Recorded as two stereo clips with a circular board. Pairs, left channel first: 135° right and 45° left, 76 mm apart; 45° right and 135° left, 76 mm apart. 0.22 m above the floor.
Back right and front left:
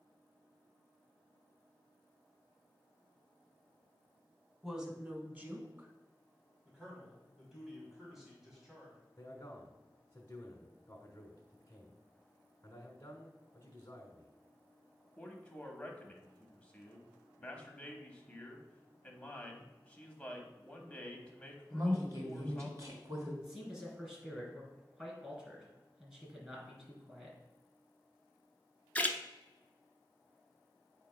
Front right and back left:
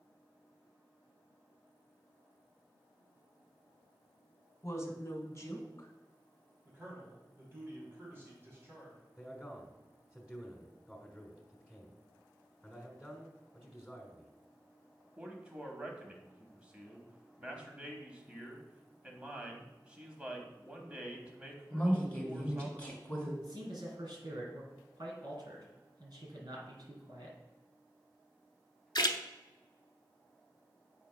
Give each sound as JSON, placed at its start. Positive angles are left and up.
{"t": 4.6, "sound": "a woman speaking", "azimuth_deg": -35, "distance_m": 1.2}
{"t": 6.7, "sound": "a man speaking", "azimuth_deg": 125, "distance_m": 1.7}
{"t": 9.2, "sound": "a man speaking", "azimuth_deg": -115, "distance_m": 1.3}
{"t": 15.2, "sound": "a man speaking", "azimuth_deg": -175, "distance_m": 1.0}
{"t": 21.7, "sound": "a woman speaking", "azimuth_deg": 20, "distance_m": 1.9}
{"t": 23.4, "sound": "a man speaking", "azimuth_deg": 125, "distance_m": 2.5}
{"t": 28.9, "sound": "a splash", "azimuth_deg": -65, "distance_m": 0.5}